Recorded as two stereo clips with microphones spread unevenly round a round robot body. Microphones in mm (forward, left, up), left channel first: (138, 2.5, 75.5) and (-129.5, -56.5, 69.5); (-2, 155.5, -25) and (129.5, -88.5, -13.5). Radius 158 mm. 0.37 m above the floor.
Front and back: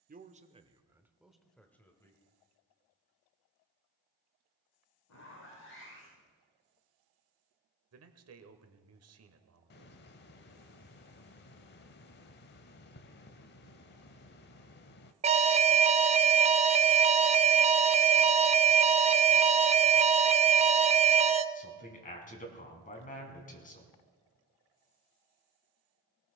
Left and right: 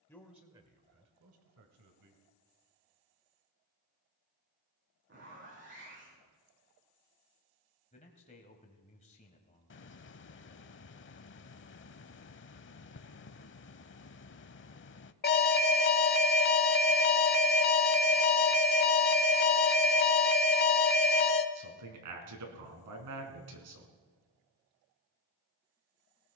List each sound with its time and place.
0.1 s a man speaking: 170° right, 1.1 m; by 2.2 s 65° right, 2.0 m
5.1 s a zipper: 15° right, 6 m
7.9 s a man speaking: straight behind, 1.5 m
9.7 s a hiss: 70° left, 0.6 m
15.2 s an alarm: 140° left, 0.6 m
21.6 s a man speaking: 50° right, 3 m